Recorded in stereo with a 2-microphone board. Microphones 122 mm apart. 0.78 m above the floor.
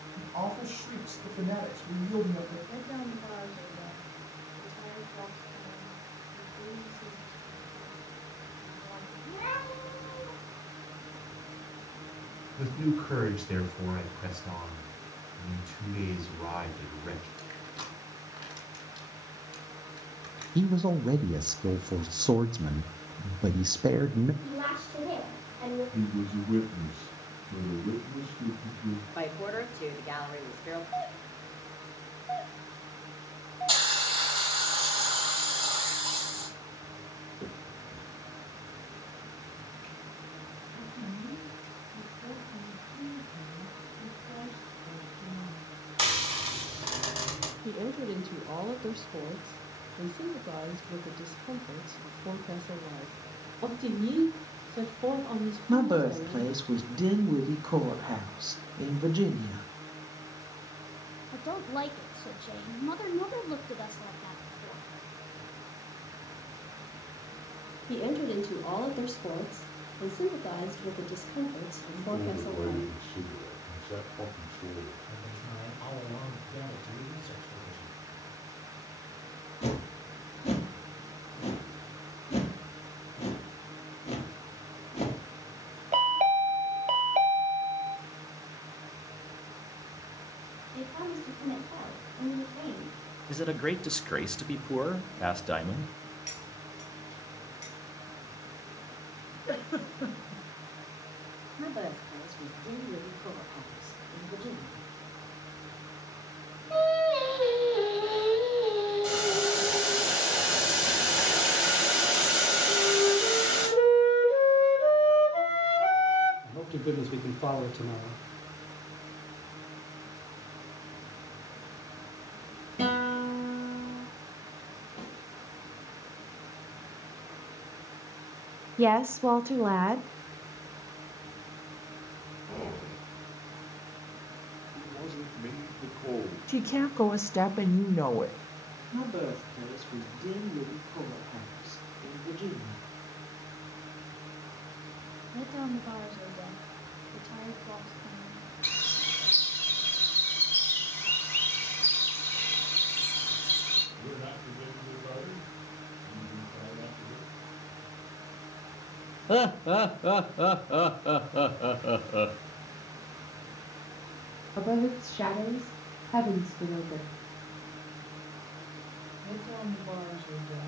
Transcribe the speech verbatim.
The awful shrieks of the fanatics were yielding up their... Write down the bars of that. Retired rock band, including singers. With new courage, therefore, I pressed on, and in two days arrived at Reggio. He was already a skillful swordsman, but he spared no... He lashed to him, and... He was a witness. But a witness with the... By a quarter of two, the gallery was filled... He entered into all of their sports and sympathized with the discomforts of forecastle life. Optigny set forth on his... My birthplace was Dinwiddie Courthouse in Virginia. I don't like it, said Jane. Mother never looked at us like that before. He entered into all of their sports and sympathized with the discomforts of forecastle life. He pulled away his cigarette and sat talking slowly. I've been trying all along to get it to your research division. They promised to come at twelve, only it rained. Is it a great disgrace to be poor? Asked Diamond. My birthplace was Dinwiddie Courthouse in Virginia. I hope to goodness we can follow it tomorrow. Yes, Walter lad. It wasn't me, Nicole. She can't go a step and you know it. My birthplace was Dinwiddie Courthouse in Virginia. Let down the bars, Odette. Retired box band. You're not forgetting your brother? You've been crying after him? Above its shadows, heaven stood open. Let down the bars, Odette.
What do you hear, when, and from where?
0.2 s a woman speaking: 75° right (ahead or behind), 5.5 m
2.7 s a woman speaking: 20° left (ahead or behind), 4.5 m
9.2 s a cat meowing: 70° left (ahead or behind), 3 m
12.6 s a man speaking: 5° right (ahead or behind), 3.5 m
17.4 s crushing: 40° right (ahead or behind), 2.5 m
20.6 s a man speaking: 35° right (ahead or behind), 0.5 m
24.4 s a woman speaking: 40° right (ahead or behind), 3 m
25.9 s a man speaking: 70° right (ahead or behind), 6.5 m
29.1 s a woman speaking: 20° left (ahead or behind), 1.4 m
30.9 s a doorbell: 10° left (ahead or behind), 1.1 m
33.7 s a hiss: 50° right (ahead or behind), 1.6 m
37.4 s a finger snap: 70° right (ahead or behind), 5 m
40.7 s a woman speaking: 85° right, 6 m
46.0 s frying: 50° right (ahead or behind), 1.8 m
47.6 s a woman speaking: 40° right (ahead or behind), 0.8 m
53.6 s a woman speaking: 45° right (ahead or behind), 1.8 m
55.7 s a woman speaking: 35° right (ahead or behind), 1.0 m
61.3 s a woman speaking: 45° left (ahead or behind), 0.6 m
67.9 s a woman speaking: 55° left (ahead or behind), 1.5 m
71.8 s a man speaking: 20° left (ahead or behind), 1.7 m
75.1 s a man speaking: 40° left (ahead or behind), 3.5 m
79.6 s a whoosh: 65° left (ahead or behind), 1.5 m
85.9 s a chime: 75° right (ahead or behind), 0.6 m
90.7 s a woman speaking: 80° right, 6 m
93.3 s a man speaking: 5° left (ahead or behind), 0.8 m
96.3 s cutlery clinking: 70° left (ahead or behind), 1.3 m
99.5 s a giggle: 30° left (ahead or behind), 1.0 m
101.6 s a woman speaking: 45° right (ahead or behind), 2 m
106.7 s singing: 5° left (ahead or behind), 4 m
109.0 s boiling: 5° right (ahead or behind), 4 m
112.7 s a flute: 60° left (ahead or behind), 3.5 m
116.4 s a man speaking: 60° left (ahead or behind), 2 m
122.8 s a guitar: 85° right, 5.5 m
125.0 s a snare drum: 60° left (ahead or behind), 3 m
128.8 s a woman speaking: 20° right (ahead or behind), 0.6 m
132.5 s breathing: 10° left (ahead or behind), 0.9 m
134.8 s a man speaking: centre (ahead or behind), 1.3 m
136.5 s a woman speaking: 20° left (ahead or behind), 0.6 m
138.9 s a woman speaking: 65° right (ahead or behind), 1.8 m
145.3 s a woman speaking: 40° right (ahead or behind), 1.4 m
148.6 s a bird: 20° left (ahead or behind), 0.8 m
154.0 s a man speaking: 65° right (ahead or behind), 4.5 m
159.3 s laughter: 60° left (ahead or behind), 0.7 m
164.6 s a woman speaking: 30° left (ahead or behind), 1.3 m
169.2 s a woman speaking: 60° right (ahead or behind), 2.5 m